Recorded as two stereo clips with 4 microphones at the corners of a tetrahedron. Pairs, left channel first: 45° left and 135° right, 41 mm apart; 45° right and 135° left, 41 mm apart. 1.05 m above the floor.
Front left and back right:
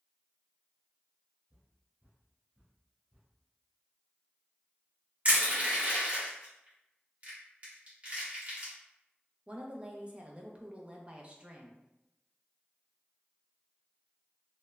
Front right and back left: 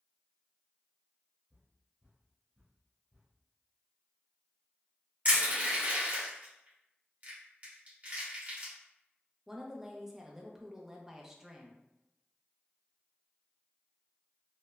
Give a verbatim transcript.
One of the ladies had a little poodle led by a string.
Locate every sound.
1.5 s footsteps: 170° right, 1.4 m; by 3.3 s 120° left, 1.2 m
5.2 s crushing: 175° left, 1.3 m
9.5 s a woman speaking: 155° right, 0.6 m